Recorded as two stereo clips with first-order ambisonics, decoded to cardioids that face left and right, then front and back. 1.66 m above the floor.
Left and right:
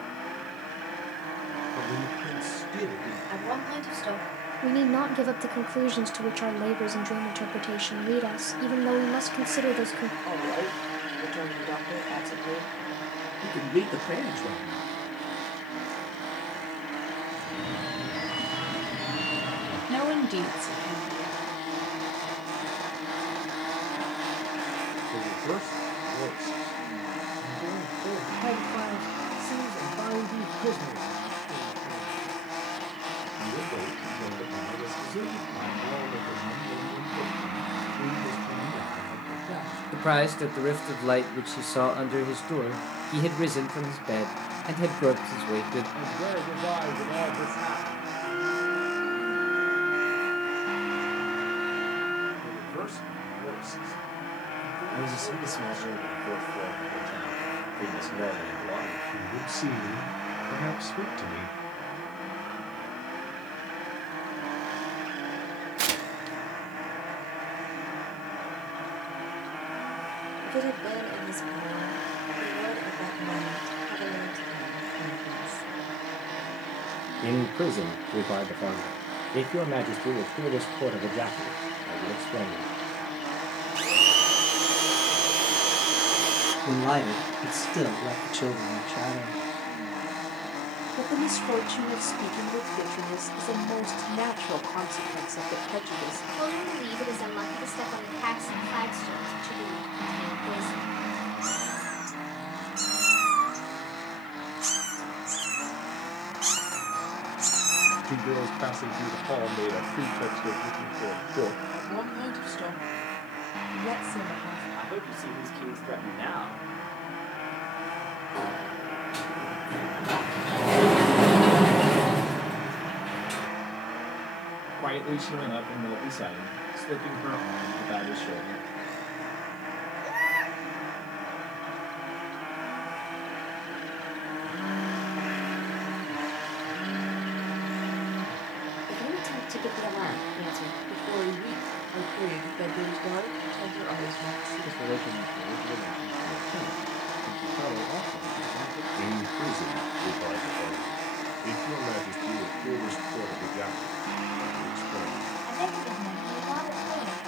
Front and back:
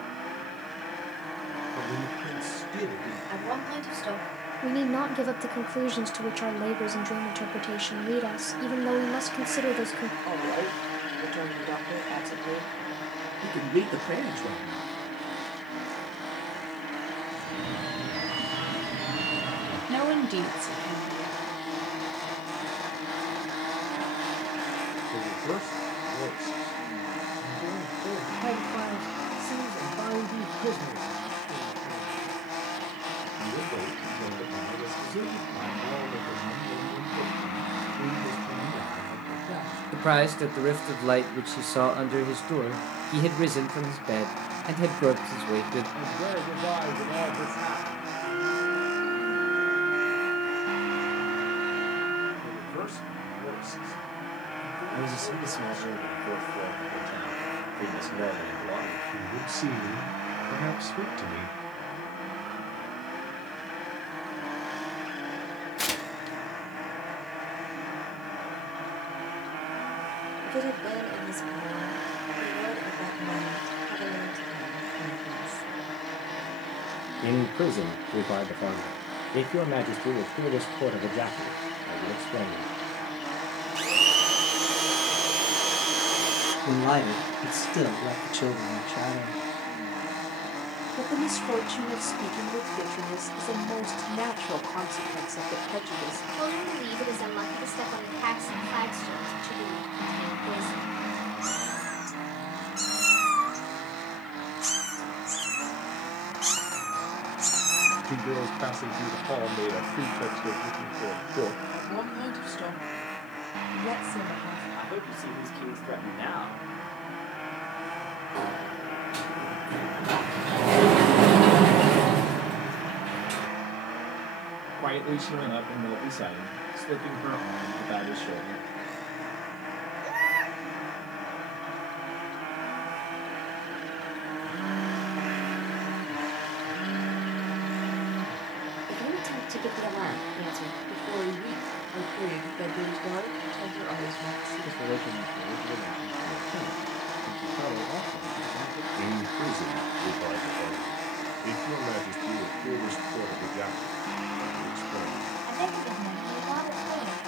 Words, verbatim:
At one point of stop. We need not give up the conclusions to which our labors in dream interpretation lead us, even though we must consider those con- All right. Return to the doctor, absently. You can read the prayers right now. No, indeed, said Henry. The reverse voices. Going forward, hellfires, seize and bind these prisoners. You will go until the power was deserted by all of the unwilling victims who was coming out of the death. Surprised at the rift of light which he saw under his door, he had risen from his bed and had groped his way through. And where was I when all this happened? The reverse voices. I was asleep this morning on the fourth floor of the hotel. We must know that I belong. You would see me, perhaps speak to me. If it had been in his power, he would at that moment have allowed him in peace. In prison, replied the farmer, if your majesty will clear this court of a jackal, I will explain. When lighted, it still left the children in shadow. But the misfortune of speaking with bitterness is a most natural consequence of the prejudice. Children believe it is unlucky to step on the cracks and flagstones which are believed to contain poison. Two girls passing through the hall made a pretext of looking for a book. One point of stop. Let's see the half. I hope you see these kings threatened now. Quietly she went up and knelt beside him, slipping her arm about his shoulder. If you attempt to get the alarm, answer. Before you read, I pray you that there is dark, tender eyes not see. This religion is the religion of the king, and to follow also in prison, replied the father. If your majesty will clear this court of the jackal, I will explain. I beg of you, not a prayer.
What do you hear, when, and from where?
1.8 s a man speaking: 130° right, 1.4 m
3.3 s a woman speaking: 130° right, 1.3 m
4.6 s a woman speaking: 100° right, 0.6 m
10.2 s a woman speaking: straight behind, 1.7 m
13.4 s a man speaking: 160° left, 2.0 m
17.3 s a phone ringing: 155° left, 1.8 m
19.9 s a woman speaking: 175° left, 1.4 m
25.1 s a man speaking: 55° right, 0.7 m
28.4 s a man speaking: 140° right, 0.6 m
33.4 s a man speaking: 150° right, 2 m
39.9 s a man speaking: 170° left, 0.5 m
46.0 s a woman speaking: 130° right, 0.5 m
48.2 s a flute: 175° right, 1.6 m
52.4 s a man speaking: 15° right, 1.3 m
54.9 s a man speaking: 175° right, 1.6 m
59.1 s a man speaking: 145° left, 0.9 m
65.8 s tearing paper: 80° right, 0.5 m
70.5 s a woman speaking: 120° right, 1.0 m
77.2 s a man speaking: 10° right, 0.5 m
83.8 s a blender: 115° right, 0.8 m
86.7 s a man speaking: 5° left, 0.7 m
91.0 s a woman speaking: 70° left, 0.7 m
96.4 s a woman speaking: straight behind, 2 m
101.4 s a cat meowing: 95° right, 1.6 m
108.1 s a man speaking: 90° left, 0.5 m
111.7 s a woman speaking: 30° left, 0.7 m
114.8 s a man speaking: 30° right, 1.1 m
118.3 s a sliding door: 175° right, 0.5 m
124.8 s a man speaking: straight behind, 0.8 m
130.0 s a baby crying: 165° left, 2 m
134.4 s a phone buzzing: 160° right, 0.8 m
138.9 s a woman speaking: 140° left, 0.9 m
140.9 s a woman speaking: 110° right, 0.9 m
144.7 s a man speaking: 40° left, 0.6 m
149.0 s a man speaking: 175° left, 0.9 m
155.5 s a woman speaking: 155° left, 1.5 m